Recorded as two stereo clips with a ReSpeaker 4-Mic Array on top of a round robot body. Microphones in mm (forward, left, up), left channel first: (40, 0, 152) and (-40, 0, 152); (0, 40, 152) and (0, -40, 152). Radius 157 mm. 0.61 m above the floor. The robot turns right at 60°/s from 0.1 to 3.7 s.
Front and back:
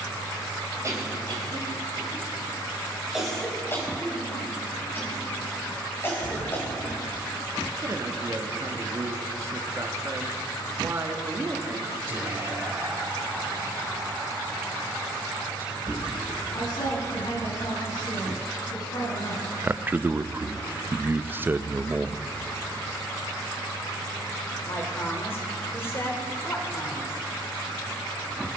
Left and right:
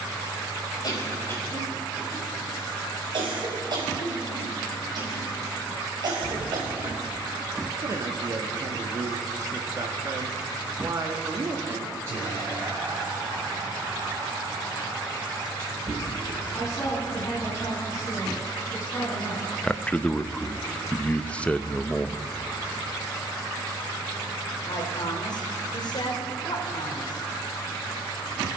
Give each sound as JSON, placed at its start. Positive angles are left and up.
{"t": 0.8, "sound": "a cough", "azimuth_deg": 125, "distance_m": 5.0}
{"t": 7.8, "sound": "a man speaking", "azimuth_deg": -130, "distance_m": 1.3}
{"t": 12.1, "sound": "whispering", "azimuth_deg": -145, "distance_m": 5.0}
{"t": 16.5, "sound": "a woman speaking", "azimuth_deg": 35, "distance_m": 6.0}
{"t": 19.6, "sound": "a man speaking", "azimuth_deg": 150, "distance_m": 0.7}
{"t": 24.6, "sound": "a woman speaking", "azimuth_deg": 60, "distance_m": 2.5}